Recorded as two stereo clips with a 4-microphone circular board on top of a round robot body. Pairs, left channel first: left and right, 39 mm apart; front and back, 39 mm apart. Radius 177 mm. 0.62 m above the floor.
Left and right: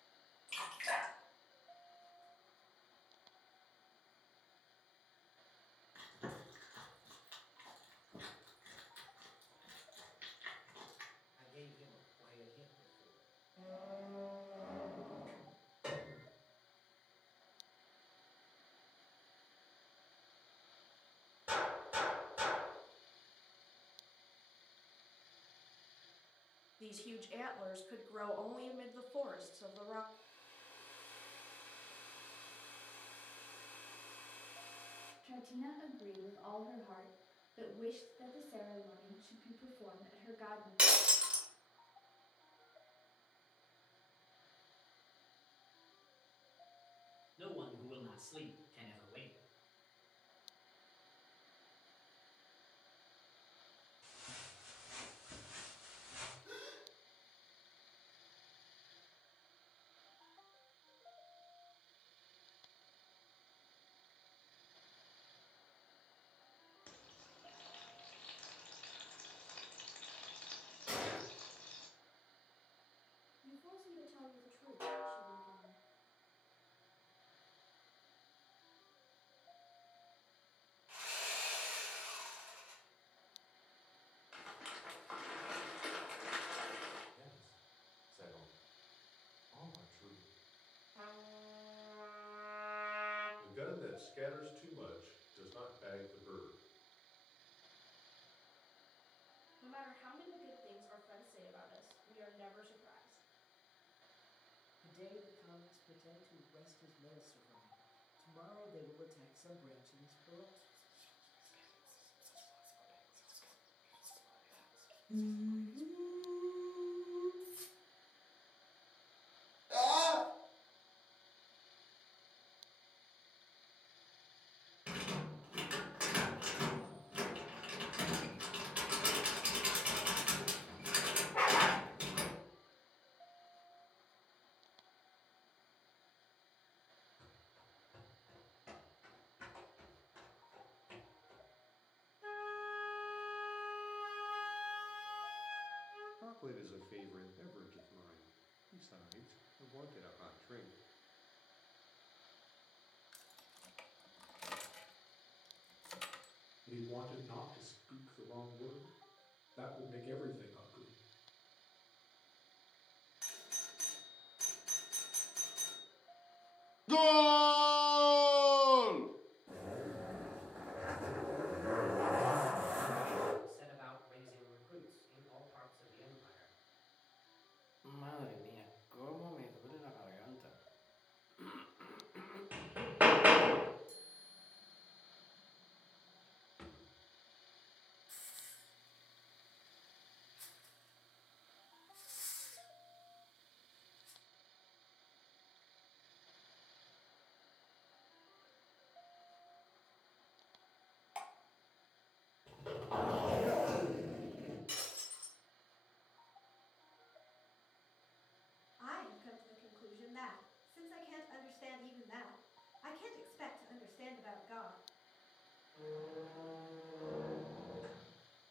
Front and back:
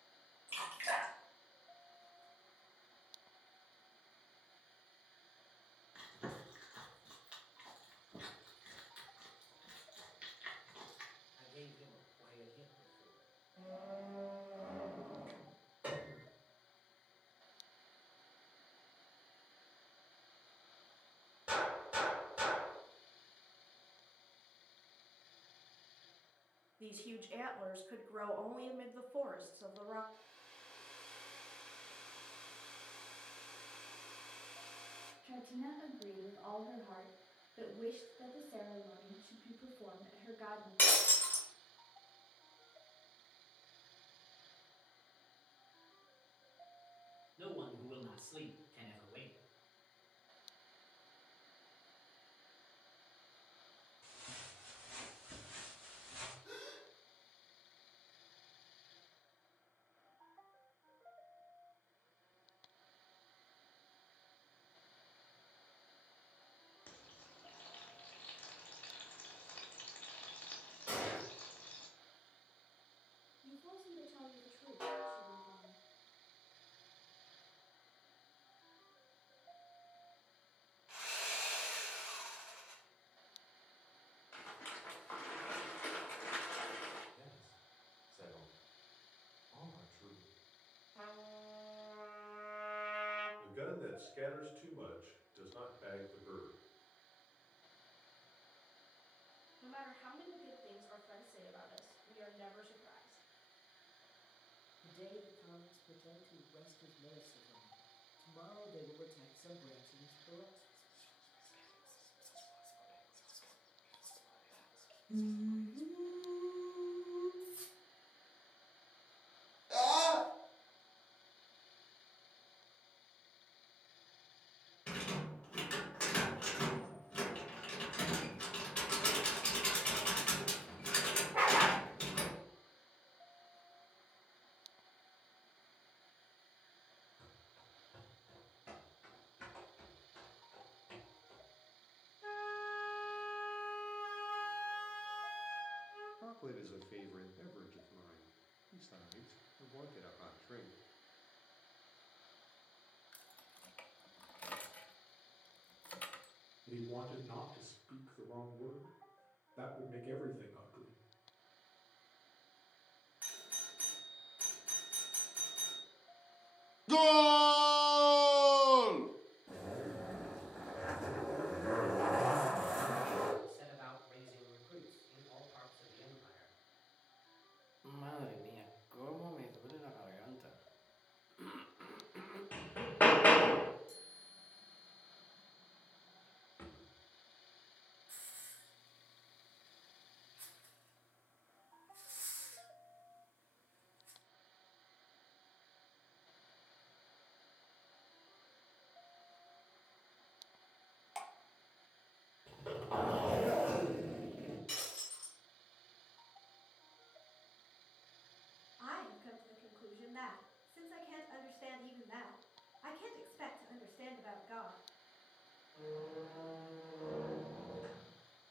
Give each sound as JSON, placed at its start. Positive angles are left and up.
{"t": 0.5, "sound": "dripping", "azimuth_deg": -165, "distance_m": 1.1}
{"t": 6.0, "sound": "chewing", "azimuth_deg": -120, "distance_m": 0.5}
{"t": 11.4, "sound": "a man speaking", "azimuth_deg": -145, "distance_m": 1.8}
{"t": 13.6, "sound": "a squeak", "azimuth_deg": 175, "distance_m": 1.4}
{"t": 15.8, "sound": "a piano", "azimuth_deg": -145, "distance_m": 1.8}
{"t": 21.5, "sound": "a gunshot", "azimuth_deg": -125, "distance_m": 2.0}
{"t": 26.8, "sound": "a woman speaking", "azimuth_deg": -170, "distance_m": 1.0}
{"t": 30.1, "sound": "a hair dryer", "azimuth_deg": 70, "distance_m": 0.8}
{"t": 35.2, "sound": "a woman speaking", "azimuth_deg": -155, "distance_m": 1.5}
{"t": 40.8, "sound": "breaking glass", "azimuth_deg": -30, "distance_m": 0.7}
{"t": 47.4, "sound": "a man speaking", "azimuth_deg": -155, "distance_m": 1.8}
{"t": 54.0, "sound": "footsteps", "azimuth_deg": 15, "distance_m": 0.7}
{"t": 56.4, "sound": "a gasp", "azimuth_deg": -80, "distance_m": 1.6}
{"t": 66.9, "sound": "frying", "azimuth_deg": 35, "distance_m": 0.7}
{"t": 70.9, "sound": "a gunshot", "azimuth_deg": -145, "distance_m": 1.5}
{"t": 73.4, "sound": "a woman speaking", "azimuth_deg": -140, "distance_m": 1.8}
{"t": 74.8, "sound": "a snare drum", "azimuth_deg": -115, "distance_m": 0.8}
{"t": 80.9, "sound": "sawing", "azimuth_deg": -110, "distance_m": 0.5}
{"t": 84.3, "sound": "a rattle", "azimuth_deg": -20, "distance_m": 0.7}
{"t": 87.1, "sound": "a man speaking", "azimuth_deg": -125, "distance_m": 2.0}
{"t": 91.0, "sound": "a trumpet", "azimuth_deg": -90, "distance_m": 0.9}
{"t": 93.4, "sound": "a man speaking", "azimuth_deg": -150, "distance_m": 1.8}
{"t": 99.6, "sound": "a woman speaking", "azimuth_deg": -110, "distance_m": 2.0}
{"t": 104.8, "sound": "a man speaking", "azimuth_deg": -30, "distance_m": 1.2}
{"t": 110.6, "sound": "whispering", "azimuth_deg": -55, "distance_m": 0.7}
{"t": 115.1, "sound": "singing", "azimuth_deg": -135, "distance_m": 1.4}
{"t": 117.4, "sound": "keys jangling", "azimuth_deg": -125, "distance_m": 2.0}
{"t": 119.7, "sound": "a scream", "azimuth_deg": -110, "distance_m": 1.2}
{"t": 124.9, "sound": "a rattle", "azimuth_deg": -50, "distance_m": 1.3}
{"t": 131.3, "sound": "a dog barking", "azimuth_deg": 140, "distance_m": 0.6}
{"t": 137.2, "sound": "running footsteps", "azimuth_deg": 140, "distance_m": 1.0}
{"t": 142.2, "sound": "a flute", "azimuth_deg": -50, "distance_m": 0.8}
{"t": 146.2, "sound": "a man speaking", "azimuth_deg": -50, "distance_m": 0.8}
{"t": 153.1, "sound": "keys jangling", "azimuth_deg": 20, "distance_m": 0.6}
{"t": 156.7, "sound": "a man speaking", "azimuth_deg": -170, "distance_m": 1.1}
{"t": 163.2, "sound": "a doorbell", "azimuth_deg": -155, "distance_m": 1.9}
{"t": 166.9, "sound": "a shout", "azimuth_deg": 75, "distance_m": 0.6}
{"t": 169.5, "sound": "a zipper", "azimuth_deg": -95, "distance_m": 1.4}
{"t": 173.4, "sound": "a man speaking", "azimuth_deg": -130, "distance_m": 2.5}
{"t": 177.8, "sound": "a cough", "azimuth_deg": 105, "distance_m": 0.7}
{"t": 182.5, "sound": "hammering", "azimuth_deg": -45, "distance_m": 0.5}
{"t": 183.9, "sound": "a chime", "azimuth_deg": -45, "distance_m": 0.9}
{"t": 186.6, "sound": "a drawer", "azimuth_deg": 10, "distance_m": 0.6}
{"t": 188.1, "sound": "a hiss", "azimuth_deg": 180, "distance_m": 1.0}
{"t": 201.2, "sound": "dripping", "azimuth_deg": -95, "distance_m": 0.7}
{"t": 202.5, "sound": "a zipper", "azimuth_deg": -145, "distance_m": 1.9}
{"t": 204.7, "sound": "breaking glass", "azimuth_deg": -75, "distance_m": 1.4}
{"t": 208.8, "sound": "a woman speaking", "azimuth_deg": 170, "distance_m": 1.8}
{"t": 215.7, "sound": "a squeak", "azimuth_deg": -130, "distance_m": 2.0}